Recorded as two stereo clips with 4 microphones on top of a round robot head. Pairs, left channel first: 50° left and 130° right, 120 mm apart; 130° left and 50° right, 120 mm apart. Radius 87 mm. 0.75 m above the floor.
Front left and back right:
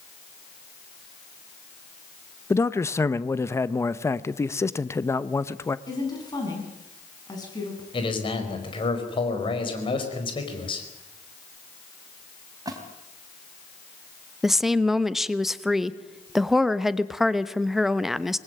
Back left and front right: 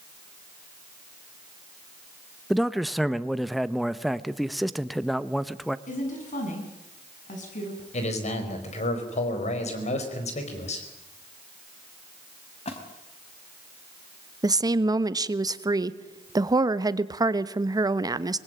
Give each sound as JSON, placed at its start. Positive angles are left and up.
{"t": 2.5, "sound": "a man speaking", "azimuth_deg": 40, "distance_m": 0.8}
{"t": 5.9, "sound": "a woman speaking", "azimuth_deg": 110, "distance_m": 7.5}
{"t": 7.9, "sound": "a man speaking", "azimuth_deg": 100, "distance_m": 4.5}
{"t": 12.7, "sound": "a splash", "azimuth_deg": 170, "distance_m": 4.0}
{"t": 14.4, "sound": "a woman speaking", "azimuth_deg": -45, "distance_m": 1.0}